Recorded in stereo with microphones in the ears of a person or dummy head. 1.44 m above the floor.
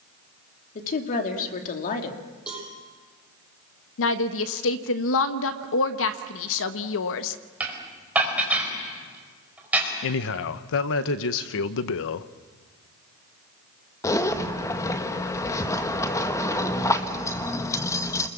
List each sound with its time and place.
0.8 s a woman speaking: 45° left (ahead or behind), 2.5 m
2.5 s a cowbell: 10° right (ahead or behind), 9 m
4.0 s a woman speaking: 70° left (ahead or behind), 1.4 m
7.6 s dishes clattering: 10° right (ahead or behind), 5 m
10.0 s a man speaking: 65° left (ahead or behind), 0.9 m
14.0 s a zipper: 15° left (ahead or behind), 1.4 m